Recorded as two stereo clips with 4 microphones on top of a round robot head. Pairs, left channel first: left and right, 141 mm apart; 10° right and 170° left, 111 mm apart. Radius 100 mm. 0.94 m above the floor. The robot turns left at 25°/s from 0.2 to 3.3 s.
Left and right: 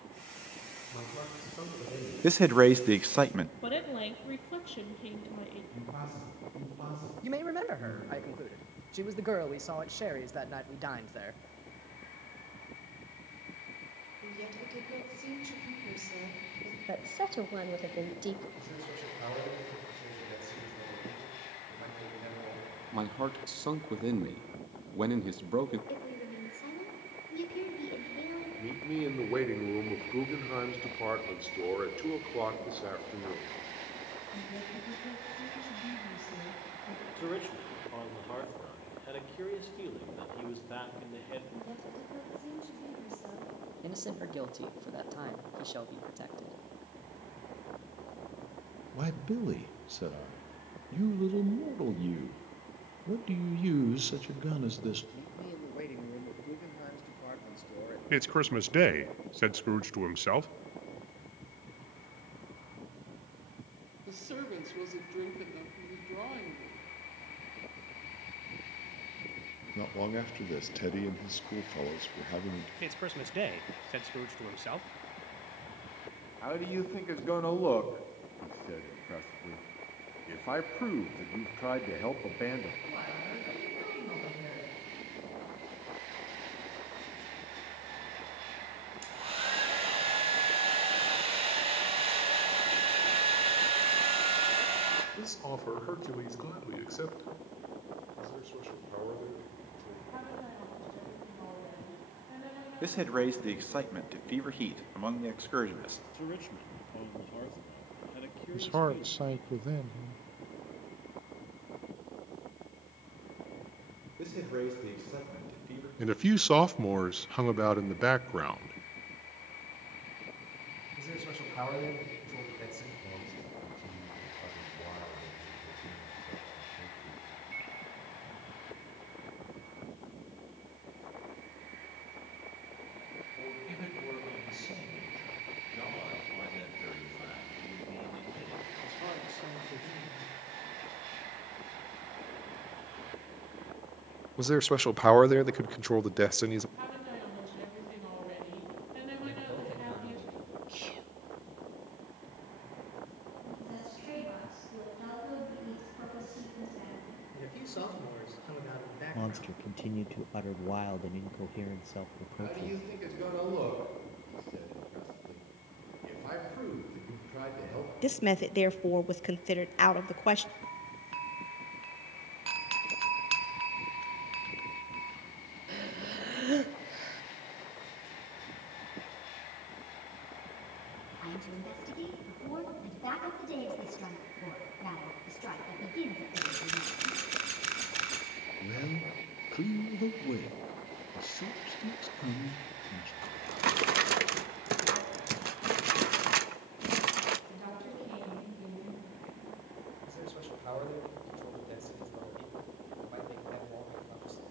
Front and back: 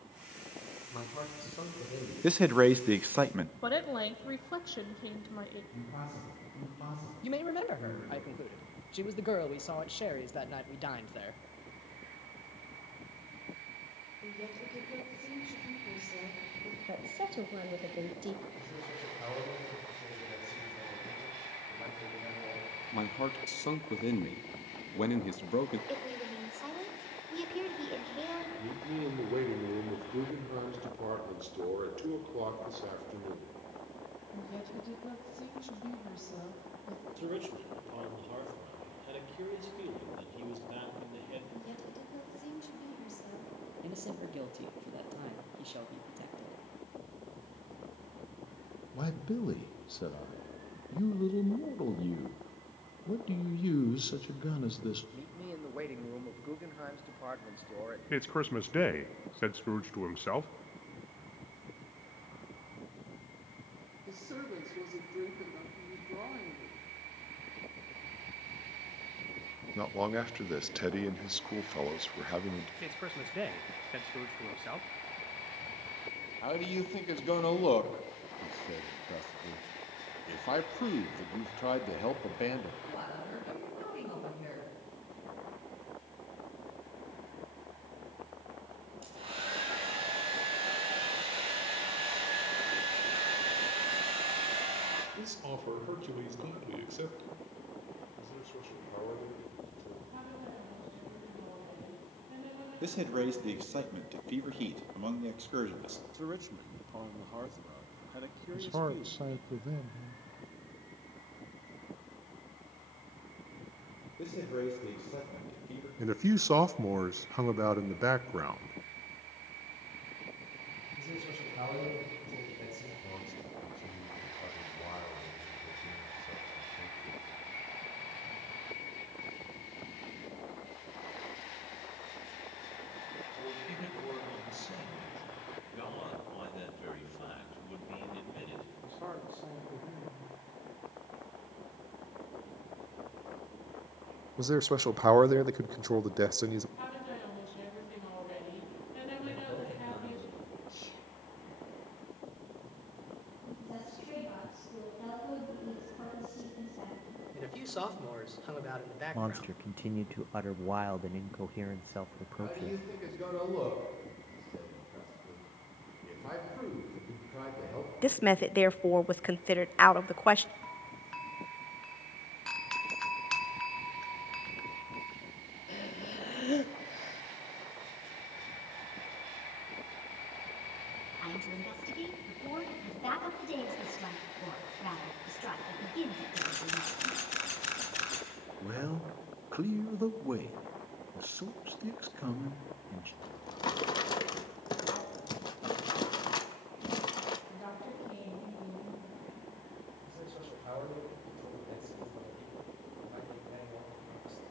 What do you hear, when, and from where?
0.9 s a man speaking: 35° left, 4.5 m; by 2.1 s 5° left, 4.5 m
2.2 s a man speaking: 130° right, 0.5 m; by 3.5 s 155° right, 0.5 m
3.6 s a woman speaking: 45° left, 2.0 m
5.7 s a man speaking: 45° right, 5 m
7.2 s a man speaking: 25° right, 1.0 m
14.2 s a woman speaking: 110° right, 5 m
16.9 s a woman speaking: 145° right, 1.8 m
18.6 s a man speaking: 105° right, 8 m
22.9 s a man speaking: 30° right, 1.1 m
25.9 s a woman speaking: 80° left, 3.5 m
28.6 s a man speaking: 170° right, 3 m
34.3 s a woman speaking: 40° left, 6 m
37.2 s a man speaking: 170° left, 4 m
41.5 s a woman speaking: 10° right, 5 m
43.8 s a man speaking: 150° right, 1.9 m
48.9 s a man speaking: 55° right, 1.5 m
55.1 s a man speaking: 95° left, 2 m
58.1 s a man speaking: 90° right, 0.6 m
64.1 s a woman speaking: 125° right, 3 m
69.8 s a man speaking: 85° left, 1.4 m
72.8 s a man speaking: 110° right, 1.0 m
76.4 s a man speaking: 15° left, 1.7 m
82.8 s a woman speaking: 50° right, 9 m
89.0 s a hair dryer: 140° right, 4.5 m
95.1 s a man speaking: 160° left, 3 m
98.2 s a man speaking: 45° right, 3.5 m
100.1 s a woman speaking: 155° right, 6.5 m
102.8 s a man speaking: 165° right, 1.8 m
106.1 s a man speaking: 110° left, 1.4 m
108.5 s a man speaking: 145° right, 0.6 m
114.2 s a man speaking: 55° right, 3.5 m
116.0 s a man speaking: 170° right, 0.7 m
121.0 s a man speaking: 170° right, 9.5 m
123.0 s a man speaking: 30° left, 4.5 m
127.5 s a microwave: 90° right, 8 m
133.4 s a man speaking: straight ahead, 8 m
138.8 s a man speaking: 115° right, 2.5 m
144.4 s a man speaking: straight behind, 0.5 m
146.8 s a woman speaking: 45° right, 7.5 m
149.2 s a man speaking: 45° right, 5 m
150.7 s whispering: 70° right, 1.1 m
153.5 s a woman speaking: 85° right, 9 m
157.3 s a man speaking: 75° left, 4.5 m
159.1 s a man speaking: 100° left, 0.5 m
162.4 s a man speaking: 100° right, 5 m
168.0 s a woman speaking: 60° left, 0.7 m
170.6 s a doorbell: 95° right, 1.8 m
175.7 s breathing: 50° right, 0.8 m
181.2 s a woman speaking: 25° left, 7 m
186.3 s a camera shutter: 40° right, 3 m
188.6 s a man speaking: 100° left, 1.6 m
193.2 s a drawer: 70° right, 0.7 m
197.5 s a woman speaking: 85° right, 9 m
200.1 s a man speaking: 135° right, 6 m